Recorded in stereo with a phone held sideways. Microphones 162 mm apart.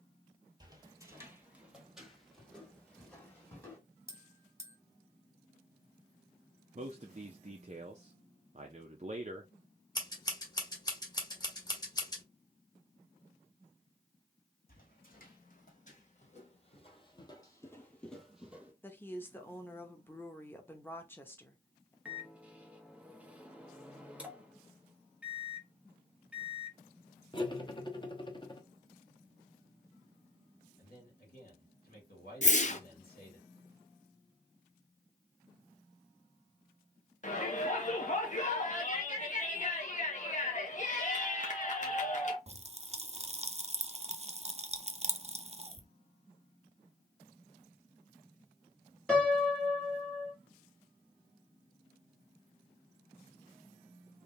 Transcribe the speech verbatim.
Most of these details, I noted later, that he is the owner of a brewery up in Rochester. And then again, to make the white and then say that.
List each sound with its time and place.
0.6 s footsteps: 25° right (ahead or behind), 1.1 m; by 3.8 s 15° left (ahead or behind), 2 m
4.1 s a bell: 15° right (ahead or behind), 0.9 m
6.8 s a man speaking: 45° right (ahead or behind), 0.5 m
9.9 s scissors: 25° left (ahead or behind), 1.6 m
14.7 s footsteps: 60° left (ahead or behind), 2 m; by 18.7 s 10° right (ahead or behind), 1.1 m
18.8 s a woman speaking: 15° left (ahead or behind), 0.8 m
22.1 s a microwave: 10° right (ahead or behind), 0.9 m
27.3 s cutlery clinking: 30° left (ahead or behind), 0.8 m
30.8 s a man speaking: 65° left (ahead or behind), 2.5 m
32.4 s a whoosh: 45° left (ahead or behind), 0.6 m
37.2 s a shout: 50° left (ahead or behind), 0.8 m
42.5 s a pop: 40° right (ahead or behind), 0.5 m
49.1 s a piano: 5° left (ahead or behind), 1.7 m